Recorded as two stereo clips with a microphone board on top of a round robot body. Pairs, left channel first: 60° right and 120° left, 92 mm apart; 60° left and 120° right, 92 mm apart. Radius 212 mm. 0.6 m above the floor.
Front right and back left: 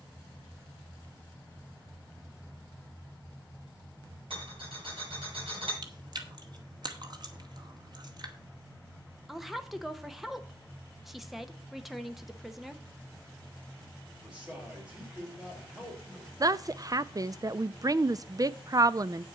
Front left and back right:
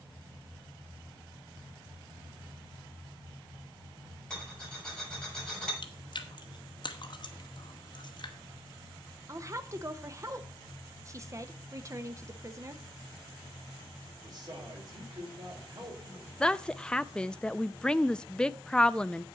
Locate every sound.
4.3 s a rattle: 145° left, 7 m
5.8 s chewing: 85° left, 1.6 m
9.3 s a woman speaking: 150° right, 1.3 m
14.2 s a man speaking: 160° right, 4.5 m
16.4 s a woman speaking: 135° left, 0.6 m